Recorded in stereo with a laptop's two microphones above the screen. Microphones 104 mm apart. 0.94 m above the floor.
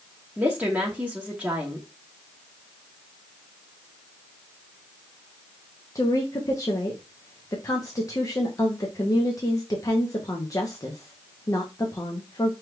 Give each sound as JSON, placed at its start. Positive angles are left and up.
{"t": 0.4, "sound": "a woman speaking", "side_deg": -10, "distance_m": 1.2}
{"t": 6.0, "sound": "a woman speaking", "side_deg": 30, "distance_m": 0.8}